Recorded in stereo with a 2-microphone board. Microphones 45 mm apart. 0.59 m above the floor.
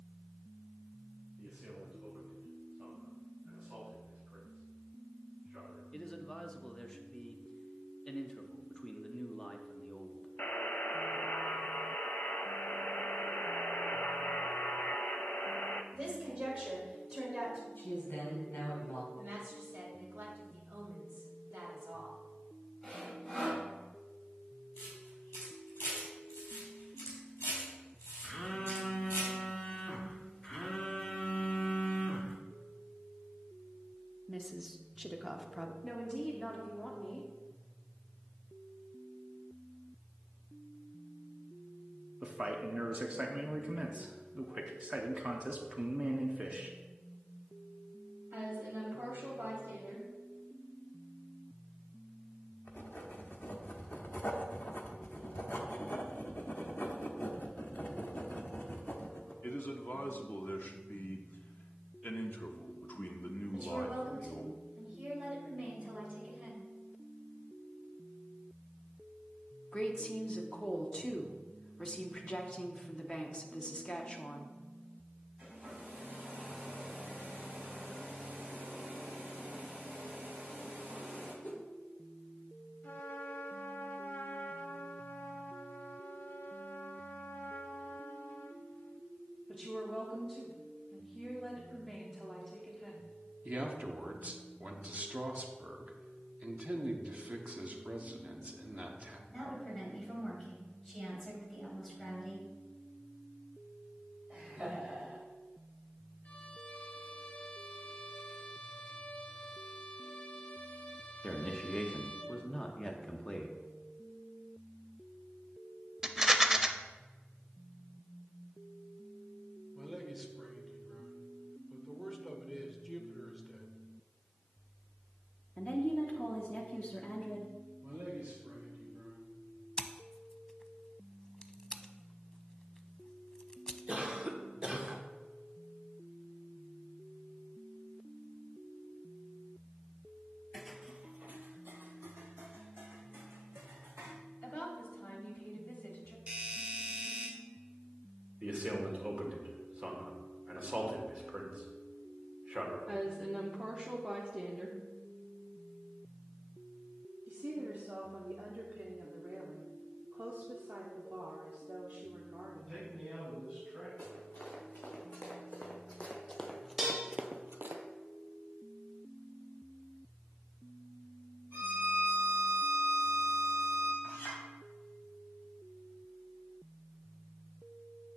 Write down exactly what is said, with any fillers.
The assailant opened some and assaulted Miss Prince. Shuddering. It is advisable there should be an interval between the new life and the old. This conjecture turned out to be... She is then now at Waltham. The master said, neglecting the omens, that is all. Missus Chitakov, probably. No, indeed, not if you want me. The fight and nervous excitement recommence. The quick, exciting contest between man and fish. As an impartial bystander, it is advisable there should be an interval between the new life and the old. And here let it remain till I take it home. Great scenes of coal, too, were seen projecting from the banks of the Saskatchewan. But you are welcome too, and here let it remain till I take it home. He afterwards went to Strasbourg, intending to fix his residence in that town. That would prevent me from working, she answered with the utmost gravity. Their initiation was not yet complete. My leg is sprained and grown, but the worst of it is Jupiter is dead. And then he let call his nephew Sir Andred. My leg is sprained. The assailant opened it somehow and assaulted Miss Prince. Shuddering. As an impartial bystander, she seated herself on the underpinning of the railing, close beside the bar as though she were guarding. Take me out of this trap.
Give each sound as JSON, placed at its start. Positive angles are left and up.
{"t": 1.4, "sound": "a man speaking", "side_deg": -15, "distance_m": 2.5}
{"t": 5.9, "sound": "a man speaking", "side_deg": 15, "distance_m": 0.6}
{"t": 10.4, "sound": "a buzzer", "side_deg": 60, "distance_m": 0.6}
{"t": 15.9, "sound": "a woman speaking", "side_deg": -25, "distance_m": 2.0}
{"t": 17.8, "sound": "a man speaking", "side_deg": 55, "distance_m": 4.0}
{"t": 19.2, "sound": "a woman speaking", "side_deg": -60, "distance_m": 2.5}
{"t": 22.8, "sound": "sawing", "side_deg": 20, "distance_m": 3.0}
{"t": 24.8, "sound": "a camera shutter", "side_deg": 60, "distance_m": 4.0}
{"t": 28.2, "sound": "a phone buzzing", "side_deg": 25, "distance_m": 1.3}
{"t": 34.3, "sound": "a woman speaking", "side_deg": -5, "distance_m": 0.9}
{"t": 35.8, "sound": "a woman speaking", "side_deg": 15, "distance_m": 1.0}
{"t": 42.2, "sound": "a man speaking", "side_deg": -35, "distance_m": 0.8}
{"t": 48.3, "sound": "a woman speaking", "side_deg": -55, "distance_m": 4.0}
{"t": 52.7, "sound": "writing", "side_deg": 55, "distance_m": 1.0}
{"t": 59.4, "sound": "a man speaking", "side_deg": 50, "distance_m": 0.9}
{"t": 63.5, "sound": "a woman speaking", "side_deg": -30, "distance_m": 3.5}
{"t": 69.7, "sound": "a woman speaking", "side_deg": 25, "distance_m": 0.9}
{"t": 75.4, "sound": "a hair dryer", "side_deg": -35, "distance_m": 4.0}
{"t": 81.4, "sound": "a whoosh", "side_deg": 40, "distance_m": 1.2}
{"t": 82.8, "sound": "a trumpet", "side_deg": 60, "distance_m": 0.7}
{"t": 89.5, "sound": "a woman speaking", "side_deg": 5, "distance_m": 1.1}
{"t": 93.5, "sound": "a man speaking", "side_deg": -35, "distance_m": 1.0}
{"t": 99.3, "sound": "a woman speaking", "side_deg": 0, "distance_m": 4.0}
{"t": 104.3, "sound": "laughter", "side_deg": -30, "distance_m": 3.0}
{"t": 106.2, "sound": "a violin", "side_deg": 30, "distance_m": 0.9}
{"t": 111.2, "sound": "a man speaking", "side_deg": 25, "distance_m": 0.8}
{"t": 116.0, "sound": "a rattle", "side_deg": -15, "distance_m": 0.6}
{"t": 119.8, "sound": "a man speaking", "side_deg": 0, "distance_m": 1.4}
{"t": 125.6, "sound": "a woman speaking", "side_deg": 35, "distance_m": 0.8}
{"t": 127.8, "sound": "a man speaking", "side_deg": -60, "distance_m": 1.7}
{"t": 129.8, "sound": "scissors", "side_deg": 20, "distance_m": 0.5}
{"t": 133.9, "sound": "a cough", "side_deg": -30, "distance_m": 1.1}
{"t": 140.5, "sound": "footsteps", "side_deg": 0, "distance_m": 0.6}
{"t": 144.4, "sound": "a woman speaking", "side_deg": 45, "distance_m": 1.6}
{"t": 146.3, "sound": "a doorbell", "side_deg": -30, "distance_m": 2.0}
{"t": 148.4, "sound": "a man speaking", "side_deg": -35, "distance_m": 1.6}
{"t": 152.9, "sound": "a woman speaking", "side_deg": -25, "distance_m": 0.8}
{"t": 157.3, "sound": "a woman speaking", "side_deg": -55, "distance_m": 0.9}
{"t": 162.7, "sound": "a man speaking", "side_deg": -15, "distance_m": 3.0}
{"t": 164.0, "sound": "running footsteps", "side_deg": 45, "distance_m": 4.0}
{"t": 166.8, "sound": "dishes clattering", "side_deg": -10, "distance_m": 1.9}
{"t": 171.5, "sound": "a violin", "side_deg": -65, "distance_m": 2.5}
{"t": 174.0, "sound": "a clink", "side_deg": 60, "distance_m": 3.0}